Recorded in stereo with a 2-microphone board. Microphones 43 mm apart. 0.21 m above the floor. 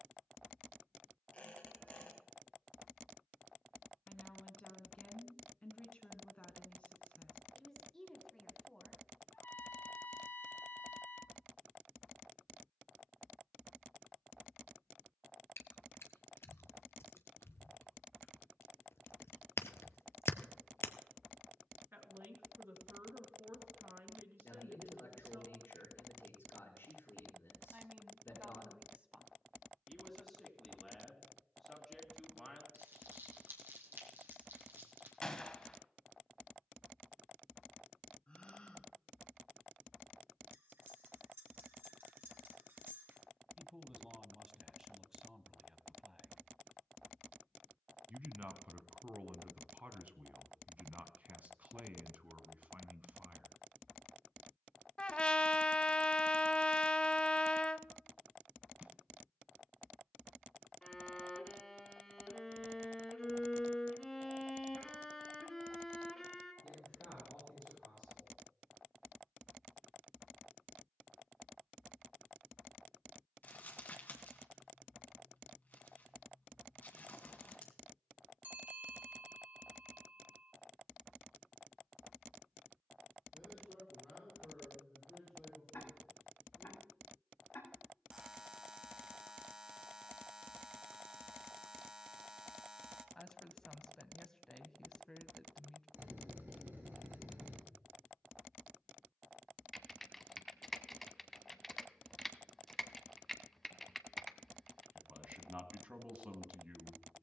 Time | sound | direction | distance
1.3 | a squeak | 35° left (ahead or behind) | 3.5 m
4.1 | a woman speaking | 30° left (ahead or behind) | 1.7 m
7.5 | a woman speaking | 15° left (ahead or behind) | 1.5 m
9.3 | a trumpet | 50° left (ahead or behind) | 0.9 m
15.6 | chewing | 75° left (ahead or behind) | 0.7 m
21.9 | a woman speaking | 65° right (ahead or behind) | 3 m
24.4 | a man speaking | 75° left (ahead or behind) | 5 m
27.7 | a woman speaking | 30° right (ahead or behind) | 1.4 m
29.9 | a man speaking | 5° left (ahead or behind) | 2.5 m
32.7 | crumpling | 60° right (ahead or behind) | 2.5 m
35.2 | a gunshot | 20° left (ahead or behind) | 1.3 m
38.3 | a gasp | 25° left (ahead or behind) | 1.6 m
40.5 | cutlery clinking | 65° right (ahead or behind) | 2 m
43.6 | a man speaking | 10° right (ahead or behind) | 1.2 m
48.1 | a man speaking | 40° right (ahead or behind) | 1.3 m
55.0 | a trumpet | 25° left (ahead or behind) | 0.5 m
58.8 | a snare drum | 35° right (ahead or behind) | 0.9 m
60.8 | a violin | 10° left (ahead or behind) | 1.6 m
66.6 | a man speaking | 5° left (ahead or behind) | 7.5 m
73.4 | crumpling | 45° left (ahead or behind) | 2 m
78.4 | a bell | 45° right (ahead or behind) | 2.5 m
83.3 | a man speaking | 5° left (ahead or behind) | 6.5 m
85.7 | ticking | 90° left | 3 m
88.1 | a buzzer | 15° right (ahead or behind) | 1.1 m
93.2 | a woman speaking | 15° left (ahead or behind) | 1.0 m
96.0 | a drill | 55° right (ahead or behind) | 5 m
99.7 | typing on a keyboard | 5° left (ahead or behind) | 0.7 m
105.0 | a man speaking | 35° right (ahead or behind) | 1.9 m